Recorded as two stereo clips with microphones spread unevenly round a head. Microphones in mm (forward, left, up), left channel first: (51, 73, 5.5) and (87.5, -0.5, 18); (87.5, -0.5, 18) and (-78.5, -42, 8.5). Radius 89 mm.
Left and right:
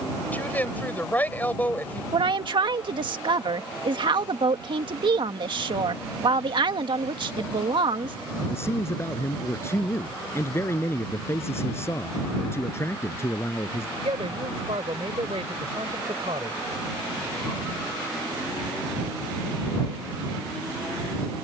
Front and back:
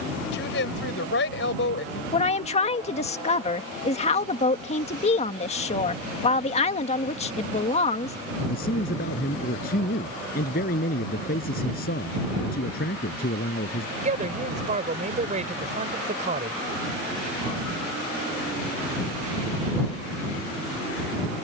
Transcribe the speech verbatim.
Shoot in through the right elbow if you... What I am trying to discover is how the boat came to be on this shore, while the island on which it belongs... The scenes about him were too new, and very many of the faces he saw were too attractive to allow of his... Together, you and Spargo made their way to the front of the cottage.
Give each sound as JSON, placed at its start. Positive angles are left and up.
{"t": 0.3, "sound": "a woman speaking", "azimuth_deg": 45}
{"t": 2.1, "sound": "a woman speaking", "azimuth_deg": -40}
{"t": 8.4, "sound": "a man speaking", "azimuth_deg": 55}
{"t": 14.0, "sound": "a man speaking", "azimuth_deg": -115}